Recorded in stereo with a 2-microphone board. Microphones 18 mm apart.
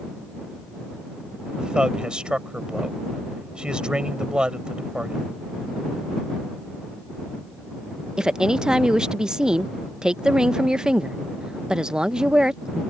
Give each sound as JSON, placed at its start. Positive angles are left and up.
{"t": 1.6, "sound": "a man speaking", "side_deg": -70}
{"t": 8.2, "sound": "a woman speaking", "side_deg": -50}